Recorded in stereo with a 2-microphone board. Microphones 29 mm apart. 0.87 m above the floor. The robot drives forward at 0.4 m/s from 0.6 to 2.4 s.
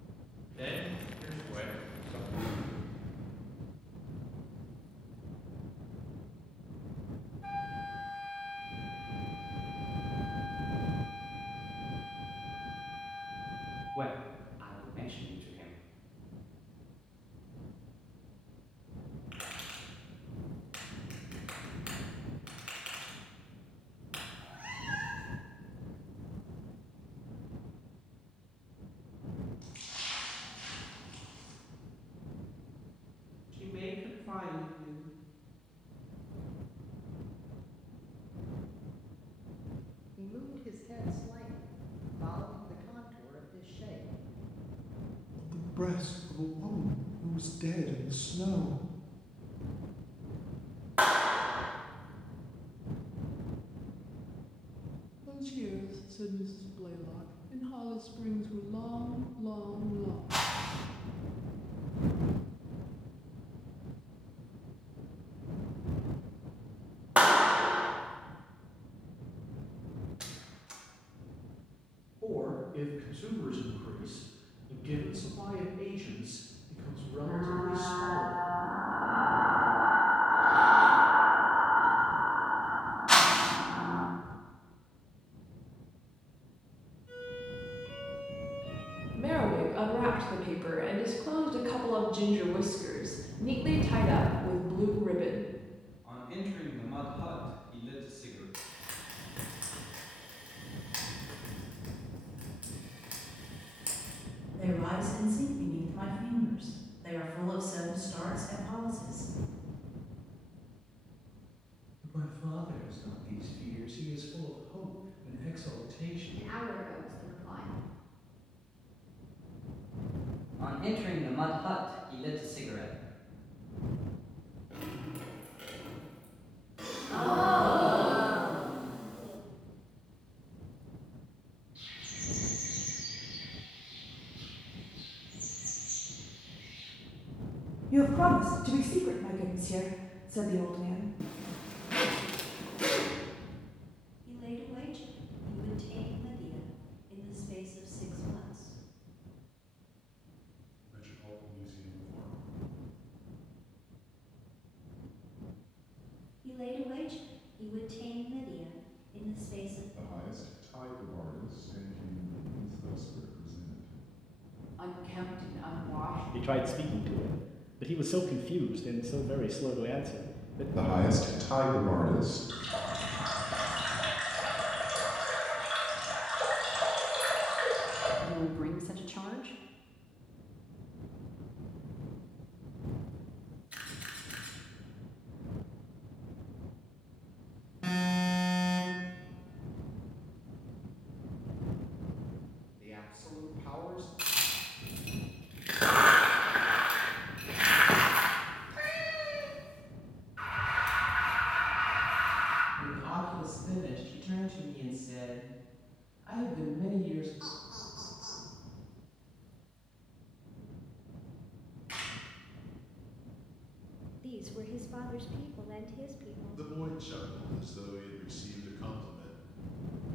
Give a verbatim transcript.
Then here's where something. Well, I will mention you to him. She may confide in you. He moved his head slightly, following the contour of his shape. The breast of a woman who was dead in the snow. Those years, said Missus Blaylock, in Hollis Springs were long, long, long. Or, if consumers increase, the given supply of agents becomes relatively smaller. Merriwig unwrapped the paper and disclosed a couple of ginger whiskers, neatly tied up with blue ribbon. On entering the mud hut, he lit a cigarette. They rise and sink beneath my fingers. They are full of sudden starts and pauses. My father has not these fears. He is full of hope and exaltation. An hour ago was the reply. On entering the mud hut, he lit a cigarette. You have promised to be secret, my good monsieur, said the old man. He laid a wager he would tame Lydia in the space of six months. Metropolitan Museum of Art. He laid a wager he would tame Lydia in the space of the highest type of artist and human beings thus represented. Unkempt and unwashed. He tried speaking to him, but he was so confused and so very slow to answer that the highest type of artist. You will bring such a charge? The absolute powers. Finished, he turned to me and said, I have been many years... These were his father's people and his people. The boy chuckled as though he had received a compliment.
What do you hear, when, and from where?
0.6 s a man speaking: 5° right (ahead or behind), 2.5 m
2.3 s an explosion: 55° left (ahead or behind), 1.8 m
7.4 s a flute: centre (ahead or behind), 0.8 m
13.9 s a man speaking: 60° right (ahead or behind), 1.4 m
19.3 s tapping: 40° right (ahead or behind), 2.5 m
24.3 s a cat meowing: 65° right (ahead or behind), 0.5 m
29.6 s a splash: 35° left (ahead or behind), 2 m
33.5 s a woman speaking: 25° right (ahead or behind), 1.8 m
40.2 s a woman speaking: 20° right (ahead or behind), 0.7 m
45.4 s a man speaking: 50° left (ahead or behind), 0.8 m
51.0 s a clap: 70° right (ahead or behind), 1.0 m
55.3 s a woman speaking: 25° left (ahead or behind), 0.5 m
60.3 s a whoosh: 10° right (ahead or behind), 0.6 m
67.2 s a clap: 50° right (ahead or behind), 0.9 m
70.2 s a squeak: 30° right (ahead or behind), 1.0 m
72.2 s a man speaking: 25° right (ahead or behind), 3 m
77.2 s frying: 30° right (ahead or behind), 1.9 m
83.1 s a whoosh: 20° left (ahead or behind), 0.6 m
87.1 s a violin: 40° left (ahead or behind), 1.0 m
89.2 s a woman speaking: 40° right (ahead or behind), 1.4 m
96.0 s a man speaking: 5° right (ahead or behind), 3 m
98.5 s frying: 50° right (ahead or behind), 1.6 m
104.6 s a woman speaking: 25° right (ahead or behind), 2.5 m
112.0 s a man speaking: 20° right (ahead or behind), 3 m
116.4 s a woman speaking: 5° right (ahead or behind), 2.0 m
120.6 s a man speaking: 45° right (ahead or behind), 3 m
124.7 s dripping: 40° right (ahead or behind), 1.8 m
126.8 s a gasp: 15° right (ahead or behind), 0.9 m
131.8 s a bird: 50° right (ahead or behind), 3 m
137.9 s a woman speaking: 55° left (ahead or behind), 0.9 m
141.2 s a zipper: 30° left (ahead or behind), 0.7 m
144.3 s a woman speaking: 20° right (ahead or behind), 2 m
150.9 s a man speaking: 15° right (ahead or behind), 2.5 m
156.4 s a woman speaking: 10° right (ahead or behind), 1.9 m
159.9 s a man speaking: 25° right (ahead or behind), 3 m
164.8 s a woman speaking: 65° right (ahead or behind), 1.7 m
166.3 s a man speaking: 20° left (ahead or behind), 0.5 m
170.8 s a man speaking: 10° left (ahead or behind), 1.5 m
172.5 s a running tap: 15° right (ahead or behind), 2.5 m
178.2 s a woman speaking: 40° left (ahead or behind), 0.8 m
183.7 s a camera shutter: 55° right (ahead or behind), 0.9 m
187.8 s an alarm: 20° left (ahead or behind), 1.4 m
192.8 s a man speaking: 45° left (ahead or behind), 1.5 m
194.2 s a crack: 40° right (ahead or behind), 0.7 m
198.5 s a cat meowing: 65° right (ahead or behind), 3 m
200.4 s an alarm: 15° right (ahead or behind), 1.1 m
202.8 s a woman speaking: 35° right (ahead or behind), 3 m
207.4 s laughter: 35° right (ahead or behind), 1.3 m
211.9 s a camera shutter: 60° right (ahead or behind), 2 m
214.2 s a woman speaking: 35° right (ahead or behind), 0.6 m
216.5 s a man speaking: 10° right (ahead or behind), 0.9 m